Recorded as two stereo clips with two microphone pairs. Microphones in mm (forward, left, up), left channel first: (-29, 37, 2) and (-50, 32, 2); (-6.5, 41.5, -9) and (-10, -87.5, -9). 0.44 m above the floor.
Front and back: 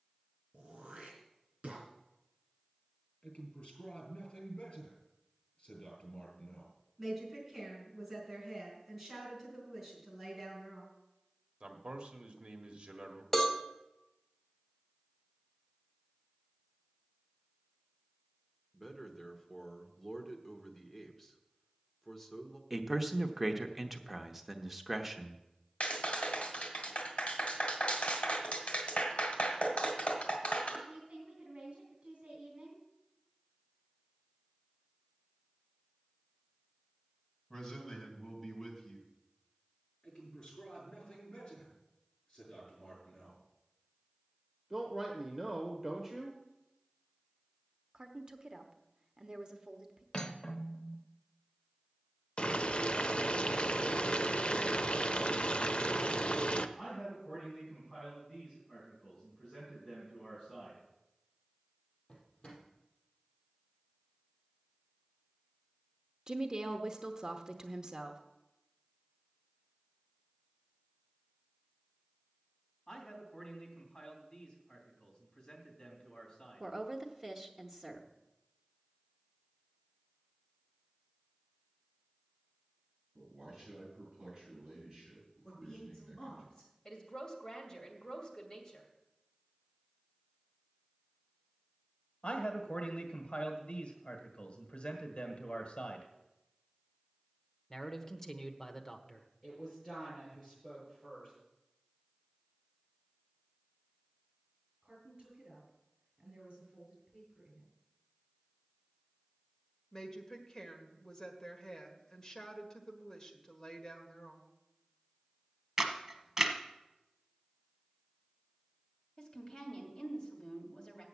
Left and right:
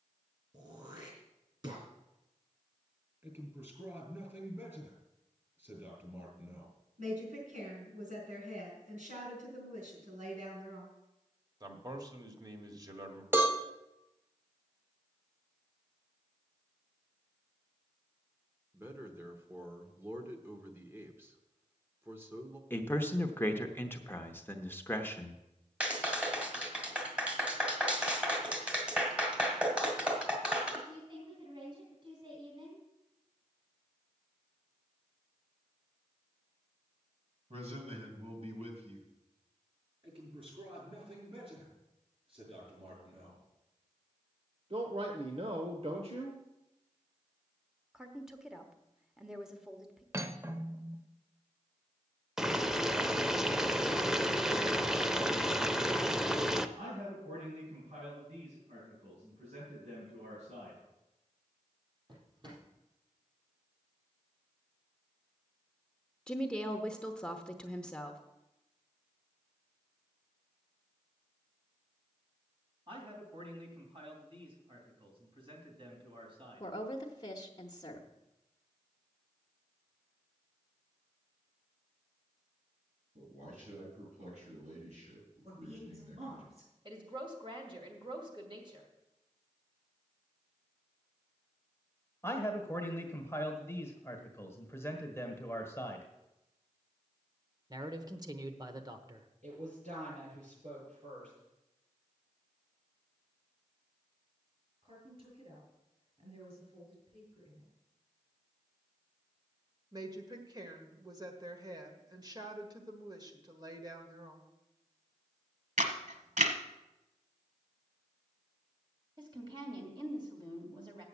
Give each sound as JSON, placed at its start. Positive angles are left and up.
{"t": 0.5, "sound": "throat clearing", "azimuth_deg": -140, "distance_m": 3.0}
{"t": 3.2, "sound": "a man speaking", "azimuth_deg": -20, "distance_m": 4.0}
{"t": 7.0, "sound": "a woman speaking", "azimuth_deg": -90, "distance_m": 4.5}
{"t": 11.6, "sound": "a man speaking", "azimuth_deg": -140, "distance_m": 1.5}
{"t": 13.3, "sound": "a cowbell", "azimuth_deg": -50, "distance_m": 1.1}
{"t": 18.7, "sound": "a man speaking", "azimuth_deg": -55, "distance_m": 1.2}
{"t": 22.7, "sound": "a man speaking", "azimuth_deg": 135, "distance_m": 0.9}
{"t": 25.8, "sound": "a clap", "azimuth_deg": -10, "distance_m": 1.7}
{"t": 30.9, "sound": "a woman speaking", "azimuth_deg": -140, "distance_m": 3.0}
{"t": 37.5, "sound": "a man speaking", "azimuth_deg": -60, "distance_m": 3.0}
{"t": 40.0, "sound": "a man speaking", "azimuth_deg": -50, "distance_m": 5.5}
{"t": 44.7, "sound": "a man speaking", "azimuth_deg": -95, "distance_m": 1.1}
{"t": 47.9, "sound": "a woman speaking", "azimuth_deg": -170, "distance_m": 1.1}
{"t": 50.1, "sound": "cutlery clinking", "azimuth_deg": -25, "distance_m": 0.8}
{"t": 52.4, "sound": "boiling", "azimuth_deg": -10, "distance_m": 0.5}
{"t": 56.8, "sound": "a man speaking", "azimuth_deg": -75, "distance_m": 5.0}
{"t": 62.1, "sound": "a drawer", "azimuth_deg": -40, "distance_m": 3.5}
{"t": 66.3, "sound": "a woman speaking", "azimuth_deg": 170, "distance_m": 0.8}
{"t": 72.9, "sound": "a man speaking", "azimuth_deg": -50, "distance_m": 3.0}
{"t": 76.6, "sound": "a woman speaking", "azimuth_deg": 130, "distance_m": 1.0}
{"t": 83.2, "sound": "a man speaking", "azimuth_deg": -105, "distance_m": 7.0}
{"t": 85.4, "sound": "a man speaking", "azimuth_deg": -60, "distance_m": 6.0}
{"t": 86.8, "sound": "a woman speaking", "azimuth_deg": -45, "distance_m": 2.5}
{"t": 92.2, "sound": "a man speaking", "azimuth_deg": 20, "distance_m": 1.3}
{"t": 97.7, "sound": "a man speaking", "azimuth_deg": -55, "distance_m": 0.9}
{"t": 99.4, "sound": "a woman speaking", "azimuth_deg": -70, "distance_m": 7.0}
{"t": 104.8, "sound": "a woman speaking", "azimuth_deg": -130, "distance_m": 6.5}
{"t": 109.9, "sound": "a woman speaking", "azimuth_deg": -45, "distance_m": 1.6}
{"t": 115.8, "sound": "a camera shutter", "azimuth_deg": -100, "distance_m": 1.1}
{"t": 119.2, "sound": "a woman speaking", "azimuth_deg": -45, "distance_m": 2.5}